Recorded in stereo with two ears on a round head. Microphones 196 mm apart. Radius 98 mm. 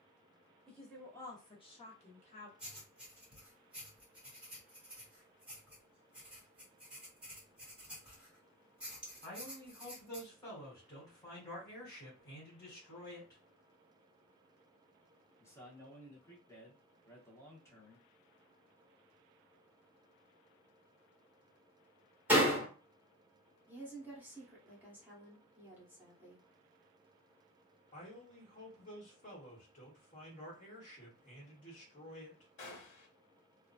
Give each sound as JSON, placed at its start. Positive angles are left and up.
{"t": 0.7, "sound": "a woman speaking", "side_deg": 0, "distance_m": 1.1}
{"t": 2.6, "sound": "writing", "side_deg": -5, "distance_m": 1.4}
{"t": 9.2, "sound": "a man speaking", "side_deg": 20, "distance_m": 1.9}
{"t": 15.4, "sound": "a man speaking", "side_deg": 15, "distance_m": 0.9}
{"t": 22.3, "sound": "a door slam", "side_deg": -10, "distance_m": 1.2}
{"t": 23.7, "sound": "a woman speaking", "side_deg": -10, "distance_m": 1.1}
{"t": 27.9, "sound": "a man speaking", "side_deg": 35, "distance_m": 1.5}
{"t": 32.6, "sound": "a gunshot", "side_deg": 60, "distance_m": 1.2}